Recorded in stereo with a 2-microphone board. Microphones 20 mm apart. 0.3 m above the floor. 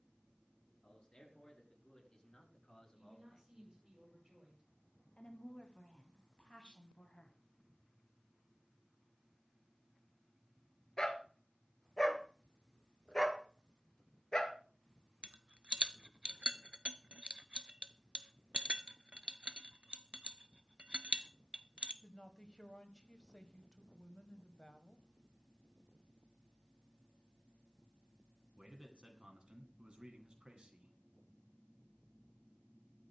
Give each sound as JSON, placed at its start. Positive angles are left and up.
{"t": 0.7, "sound": "a man speaking", "side_deg": 40, "distance_m": 5.5}
{"t": 2.9, "sound": "a woman speaking", "side_deg": -25, "distance_m": 9.5}
{"t": 5.2, "sound": "a woman speaking", "side_deg": 55, "distance_m": 1.8}
{"t": 11.0, "sound": "a dog barking", "side_deg": 35, "distance_m": 1.6}
{"t": 15.2, "sound": "a rattle", "side_deg": -65, "distance_m": 0.7}
{"t": 22.0, "sound": "a woman speaking", "side_deg": 40, "distance_m": 1.7}
{"t": 28.6, "sound": "a man speaking", "side_deg": -50, "distance_m": 2.5}